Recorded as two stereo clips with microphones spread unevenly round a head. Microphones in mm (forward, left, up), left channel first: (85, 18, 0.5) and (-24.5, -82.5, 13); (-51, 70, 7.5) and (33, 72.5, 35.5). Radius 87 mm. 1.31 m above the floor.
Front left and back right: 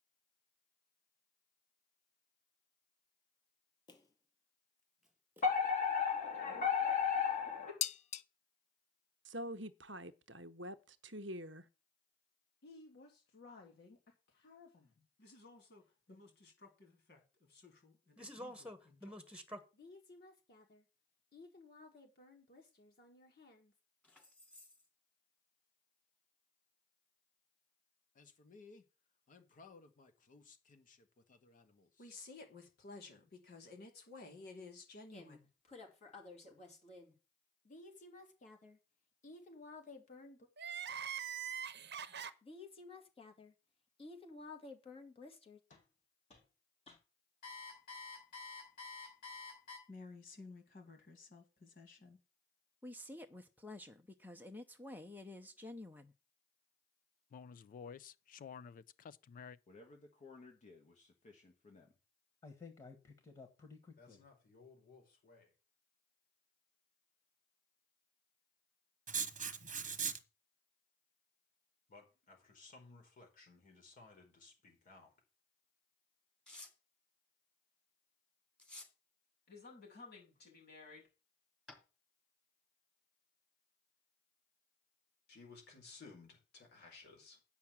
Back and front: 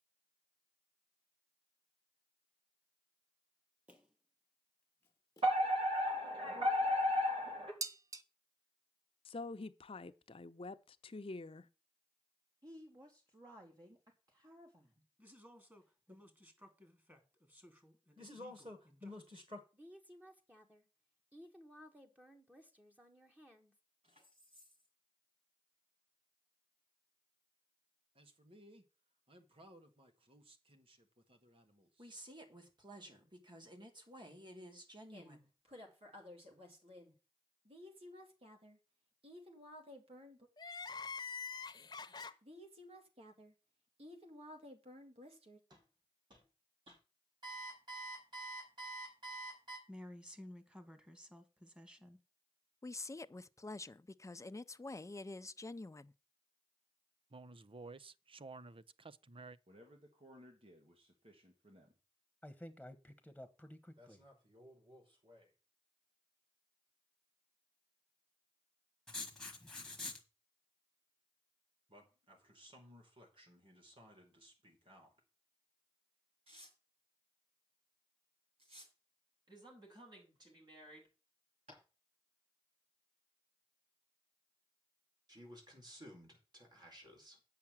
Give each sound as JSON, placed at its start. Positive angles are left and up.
{"t": 3.9, "sound": "footsteps", "azimuth_deg": 0, "distance_m": 1.5}
{"t": 5.4, "sound": "a fire alarm", "azimuth_deg": 10, "distance_m": 5.5}
{"t": 7.8, "sound": "dishes clattering", "azimuth_deg": 5, "distance_m": 0.6}
{"t": 9.2, "sound": "a woman speaking", "azimuth_deg": -165, "distance_m": 0.6}
{"t": 12.6, "sound": "a woman speaking", "azimuth_deg": 50, "distance_m": 2.0}
{"t": 15.2, "sound": "a man speaking", "azimuth_deg": 70, "distance_m": 3.5}
{"t": 18.2, "sound": "a man speaking", "azimuth_deg": -55, "distance_m": 1.4}
{"t": 19.7, "sound": "a woman speaking", "azimuth_deg": 75, "distance_m": 1.5}
{"t": 24.0, "sound": "keys jangling", "azimuth_deg": -40, "distance_m": 4.0}
{"t": 28.1, "sound": "a man speaking", "azimuth_deg": 10, "distance_m": 1.8}
{"t": 32.0, "sound": "a woman speaking", "azimuth_deg": 30, "distance_m": 3.0}
{"t": 35.1, "sound": "a woman speaking", "azimuth_deg": 0, "distance_m": 4.5}
{"t": 37.6, "sound": "a woman speaking", "azimuth_deg": 10, "distance_m": 2.5}
{"t": 40.6, "sound": "crying", "azimuth_deg": -135, "distance_m": 0.7}
{"t": 42.4, "sound": "a woman speaking", "azimuth_deg": -10, "distance_m": 2.0}
{"t": 45.7, "sound": "footsteps", "azimuth_deg": 10, "distance_m": 3.0}
{"t": 47.4, "sound": "an alarm clock", "azimuth_deg": 30, "distance_m": 5.5}
{"t": 49.9, "sound": "a woman speaking", "azimuth_deg": 85, "distance_m": 2.0}
{"t": 52.8, "sound": "a woman speaking", "azimuth_deg": 140, "distance_m": 0.6}
{"t": 57.3, "sound": "a man speaking", "azimuth_deg": 25, "distance_m": 0.6}
{"t": 59.7, "sound": "a man speaking", "azimuth_deg": 5, "distance_m": 1.6}
{"t": 62.4, "sound": "a man speaking", "azimuth_deg": 105, "distance_m": 1.3}
{"t": 64.0, "sound": "a man speaking", "azimuth_deg": 20, "distance_m": 5.0}
{"t": 69.1, "sound": "writing", "azimuth_deg": -100, "distance_m": 0.9}
{"t": 71.9, "sound": "a man speaking", "azimuth_deg": 15, "distance_m": 4.0}
{"t": 76.5, "sound": "tearing paper", "azimuth_deg": -45, "distance_m": 3.0}
{"t": 79.5, "sound": "a woman speaking", "azimuth_deg": 30, "distance_m": 8.0}
{"t": 81.7, "sound": "tapping", "azimuth_deg": -45, "distance_m": 3.5}
{"t": 85.3, "sound": "a man speaking", "azimuth_deg": 40, "distance_m": 5.0}